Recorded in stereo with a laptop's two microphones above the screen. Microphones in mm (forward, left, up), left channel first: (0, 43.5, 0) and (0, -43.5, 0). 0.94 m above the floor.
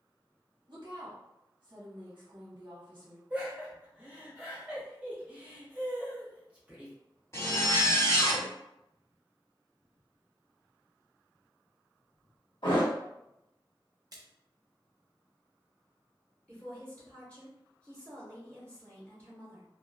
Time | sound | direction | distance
0.7 | a woman speaking | 45° right (ahead or behind) | 0.9 m
3.3 | laughter | 15° right (ahead or behind) | 0.9 m
7.3 | a zipper | 35° left (ahead or behind) | 0.9 m
12.6 | a thud | 65° left (ahead or behind) | 1.2 m
14.1 | a splash | 45° right (ahead or behind) | 0.6 m
16.5 | a woman speaking | 15° left (ahead or behind) | 0.9 m